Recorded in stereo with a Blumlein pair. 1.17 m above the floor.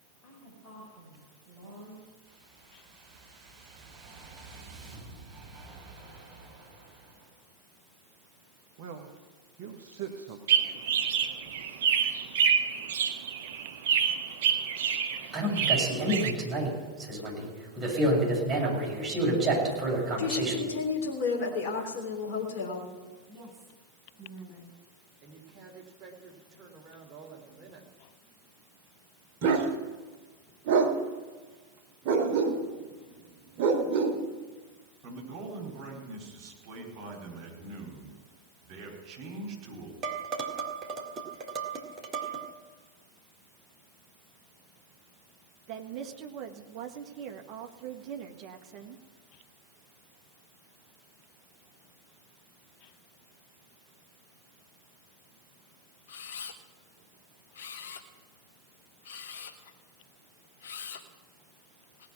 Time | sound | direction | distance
0.2 | a woman speaking | 10° left | 4.5 m
2.2 | a whoosh | 25° right | 9 m
8.8 | a man speaking | 45° right | 1.3 m
10.5 | a bird | 55° right | 1.2 m
15.3 | a man speaking | 15° right | 7 m
20.2 | a woman speaking | 45° left | 3 m
23.3 | a woman speaking | 10° right | 9 m
25.2 | a woman speaking | 30° right | 3 m
29.4 | a dog barking | 45° right | 1.8 m
35.0 | a man speaking | 40° right | 4.5 m
40.0 | dishes clattering | 35° right | 1.8 m
45.7 | a woman speaking | 40° right | 1.5 m
56.1 | a camera shutter | 55° left | 1.2 m